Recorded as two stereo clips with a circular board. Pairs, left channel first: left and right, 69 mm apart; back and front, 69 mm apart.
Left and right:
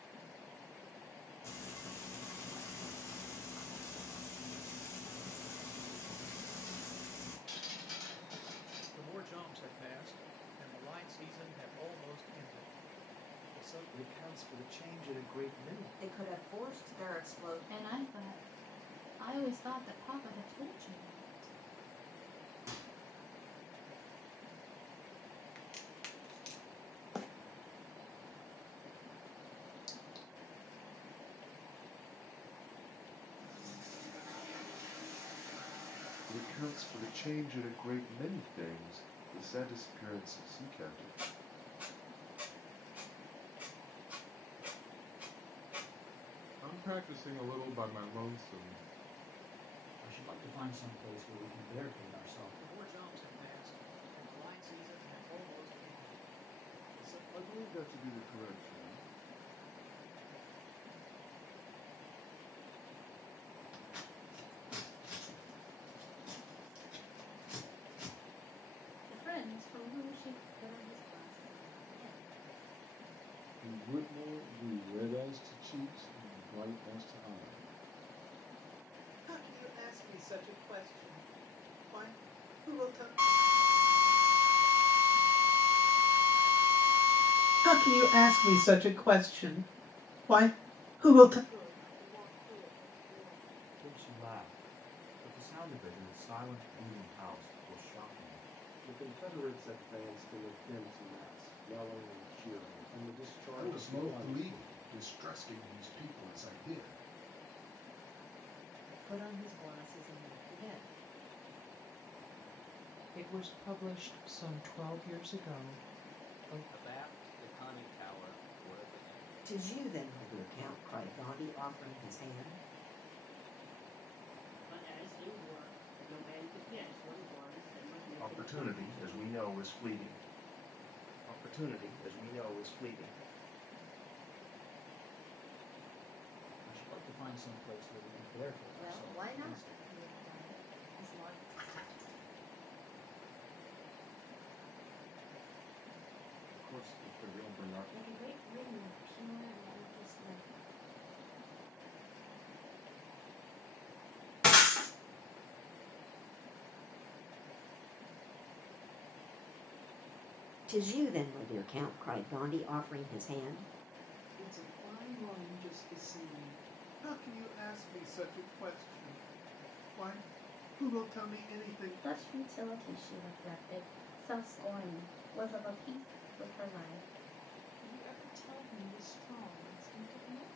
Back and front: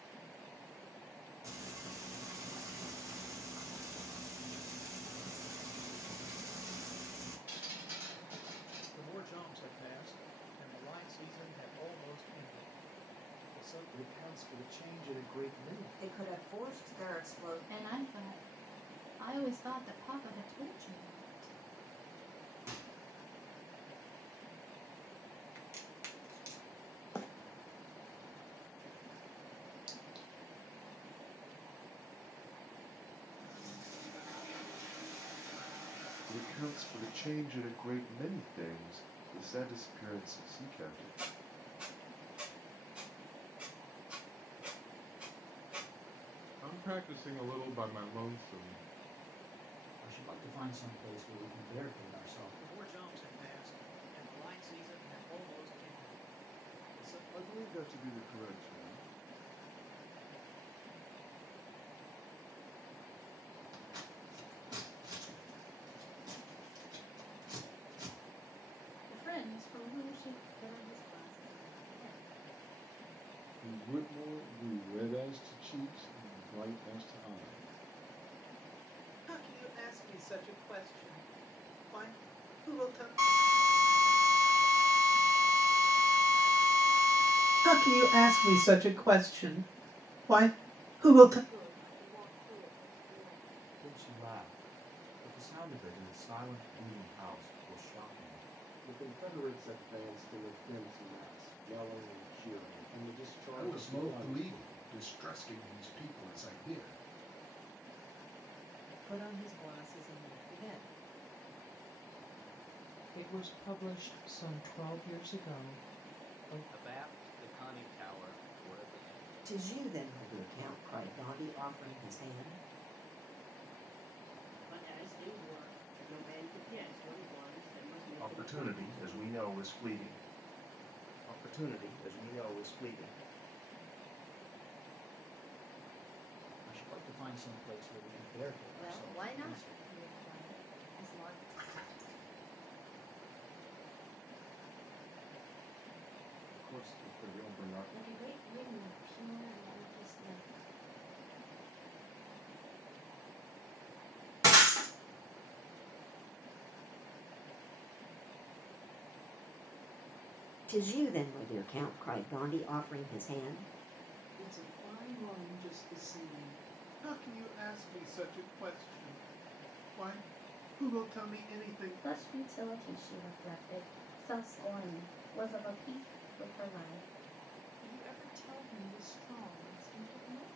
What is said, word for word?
The more jobs have passed, and the ride season had almost ended. It suddenly counts for the change at a great mill. They could have forced their explosion. And I thought, I always thought that Papa had told you that. It accounts for the change in a great many things, the sad disappearance of Sea Captain. I'm practicing a little by my lonesome. I should like to find some place where we can barricade ourselves. The more jobs had passed, and the ride season had almost ended. So I believe that to be the correct term. The friends from Hooter put on his glasses and looked again. Miz Whitmore grew red as to cheeks and bright as to eyes. How can you ask me such a question? Why, who will tell... How can you ask me such a question? Why, who will tell... Good, I can walk through it once more. Then she laughed, but the sound of it in the silent, booming house was shocking. The Confederates advanced in a dense mass, yelling and cheering, and the discharge... I was loath to leave, distrusting these people as I did. He put on his glasses and looked again. It was published some twelve years ago. Oh. Abaft the conning tower whirred the engine. "'Tis you then, my dear Count," cried Dottie, offering his hand. But as they were, no man could guess what it was that must make Opportunity, as we know, is fleeting. Opportunity, as we know, is fleeting. I should like to find some place where we can barricade well, ourselves. Well, why not? He inquired. As long Of course, if the real Bernard... Like a great ring of pure and endless light. "'Tis you then, my dear Count," cried Gandhi, offering his hand. "It's a fine room just the same. How can you ask me such a question? Why, who will tell me anything?" Such futility, she reflected. Such scorn was of a piece with her life. Did you ever tell him this strong, instinctive note?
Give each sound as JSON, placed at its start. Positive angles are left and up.
{"t": 1.4, "sound": "frying", "azimuth_deg": 40, "distance_m": 0.7}
{"t": 7.5, "sound": "dripping", "azimuth_deg": 10, "distance_m": 1.0}
{"t": 9.0, "sound": "a man speaking", "azimuth_deg": -175, "distance_m": 0.5}
{"t": 13.9, "sound": "a man speaking", "azimuth_deg": -5, "distance_m": 0.8}
{"t": 16.0, "sound": "a woman speaking", "azimuth_deg": -15, "distance_m": 1.8}
{"t": 17.7, "sound": "a woman speaking", "azimuth_deg": -40, "distance_m": 0.7}
{"t": 22.7, "sound": "a microwave", "azimuth_deg": -50, "distance_m": 0.9}
{"t": 25.6, "sound": "a crack", "azimuth_deg": 15, "distance_m": 0.7}
{"t": 27.1, "sound": "a bird", "azimuth_deg": 180, "distance_m": 0.5}
{"t": 29.9, "sound": "a clink", "azimuth_deg": 75, "distance_m": 0.7}
{"t": 33.4, "sound": "a toilet flushing", "azimuth_deg": -40, "distance_m": 1.2}
{"t": 36.3, "sound": "a man speaking", "azimuth_deg": 35, "distance_m": 0.7}
{"t": 41.2, "sound": "a squeak", "azimuth_deg": -50, "distance_m": 0.5}
{"t": 46.6, "sound": "a man speaking", "azimuth_deg": -60, "distance_m": 0.5}
{"t": 50.0, "sound": "a man speaking", "azimuth_deg": -35, "distance_m": 1.0}
{"t": 52.6, "sound": "a man speaking", "azimuth_deg": -90, "distance_m": 0.8}
{"t": 57.3, "sound": "a man speaking", "azimuth_deg": 75, "distance_m": 0.5}
{"t": 63.7, "sound": "scissors", "azimuth_deg": -15, "distance_m": 1.1}
{"t": 69.1, "sound": "a woman speaking", "azimuth_deg": 145, "distance_m": 0.8}
{"t": 70.4, "sound": "a woman speaking", "azimuth_deg": -85, "distance_m": 1.1}
{"t": 73.6, "sound": "a man speaking", "azimuth_deg": -75, "distance_m": 0.7}
{"t": 79.3, "sound": "a man speaking", "azimuth_deg": -90, "distance_m": 0.9}
{"t": 83.2, "sound": "a drill", "azimuth_deg": -30, "distance_m": 1.2}
{"t": 87.6, "sound": "a man speaking", "azimuth_deg": -30, "distance_m": 1.4}
{"t": 91.5, "sound": "a woman speaking", "azimuth_deg": -10, "distance_m": 1.6}
{"t": 93.8, "sound": "a man speaking", "azimuth_deg": -30, "distance_m": 0.8}
{"t": 98.8, "sound": "a man speaking", "azimuth_deg": 10, "distance_m": 1.4}
{"t": 103.5, "sound": "a man speaking", "azimuth_deg": -105, "distance_m": 0.9}
{"t": 108.9, "sound": "a woman speaking", "azimuth_deg": -85, "distance_m": 0.7}
{"t": 113.2, "sound": "a woman speaking", "azimuth_deg": -175, "distance_m": 0.5}
{"t": 116.7, "sound": "a man speaking", "azimuth_deg": 75, "distance_m": 0.7}
{"t": 119.5, "sound": "a woman speaking", "azimuth_deg": 35, "distance_m": 0.9}
{"t": 124.7, "sound": "a man speaking", "azimuth_deg": 15, "distance_m": 1.2}
{"t": 128.2, "sound": "a man speaking", "azimuth_deg": 35, "distance_m": 1.1}
{"t": 131.3, "sound": "a man speaking", "azimuth_deg": 150, "distance_m": 0.7}
{"t": 136.7, "sound": "a man speaking", "azimuth_deg": 90, "distance_m": 0.7}
{"t": 138.8, "sound": "a woman speaking", "azimuth_deg": -105, "distance_m": 0.6}
{"t": 141.5, "sound": "a splash", "azimuth_deg": 30, "distance_m": 1.3}
{"t": 146.5, "sound": "a man speaking", "azimuth_deg": -15, "distance_m": 2.0}
{"t": 147.9, "sound": "a woman speaking", "azimuth_deg": -25, "distance_m": 1.2}
{"t": 154.4, "sound": "breaking glass", "azimuth_deg": 15, "distance_m": 1.2}
{"t": 160.7, "sound": "a woman speaking", "azimuth_deg": -145, "distance_m": 0.5}
{"t": 164.4, "sound": "a woman speaking", "azimuth_deg": -40, "distance_m": 1.0}
{"t": 167.0, "sound": "a man speaking", "azimuth_deg": 65, "distance_m": 0.7}
{"t": 172.0, "sound": "a woman speaking", "azimuth_deg": 170, "distance_m": 0.8}
{"t": 177.8, "sound": "a woman speaking", "azimuth_deg": 75, "distance_m": 0.7}